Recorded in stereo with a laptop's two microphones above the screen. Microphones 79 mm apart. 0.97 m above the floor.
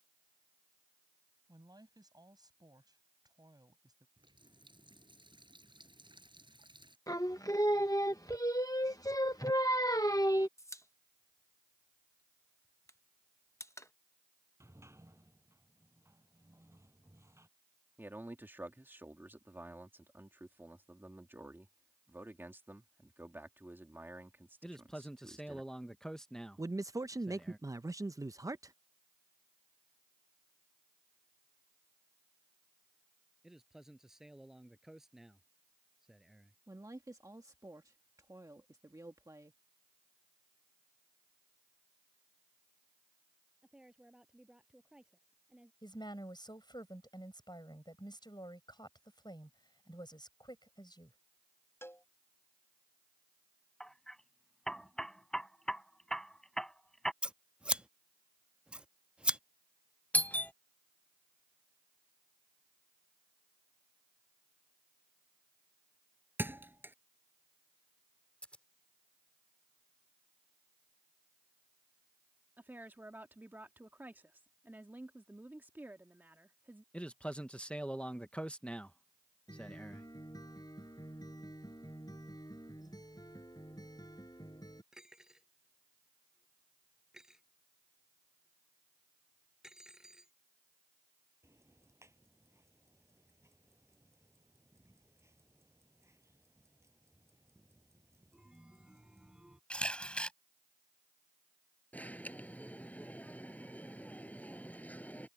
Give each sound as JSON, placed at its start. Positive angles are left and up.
{"t": 1.5, "sound": "a woman speaking", "side_deg": -55}
{"t": 4.2, "sound": "a running tap", "side_deg": -80}
{"t": 7.1, "sound": "singing", "side_deg": 50}
{"t": 10.6, "sound": "a pop", "side_deg": 40}
{"t": 14.6, "sound": "a sliding door", "side_deg": -35}
{"t": 18.0, "sound": "a man speaking", "side_deg": -25}
{"t": 24.6, "sound": "a man speaking", "side_deg": 5}
{"t": 26.6, "sound": "a man speaking", "side_deg": -45}
{"t": 33.4, "sound": "a man speaking", "side_deg": -5}
{"t": 36.7, "sound": "a woman speaking", "side_deg": -45}
{"t": 43.6, "sound": "a woman speaking", "side_deg": -10}
{"t": 45.8, "sound": "a woman speaking", "side_deg": 65}
{"t": 51.8, "sound": "a cowbell", "side_deg": 30}
{"t": 53.8, "sound": "hammering", "side_deg": 5}
{"t": 57.2, "sound": "scissors", "side_deg": -15}
{"t": 60.1, "sound": "a doorbell", "side_deg": 20}
{"t": 66.4, "sound": "a thud", "side_deg": -25}
{"t": 68.4, "sound": "scissors", "side_deg": 15}
{"t": 72.6, "sound": "a woman speaking", "side_deg": -25}
{"t": 76.9, "sound": "a man speaking", "side_deg": 15}
{"t": 79.5, "sound": "a guitar", "side_deg": 55}
{"t": 84.9, "sound": "cutlery clinking", "side_deg": -5}
{"t": 91.4, "sound": "ticking", "side_deg": -35}
{"t": 98.3, "sound": "a chime", "side_deg": -10}
{"t": 99.7, "sound": "a camera shutter", "side_deg": 15}
{"t": 101.9, "sound": "an alarm", "side_deg": 20}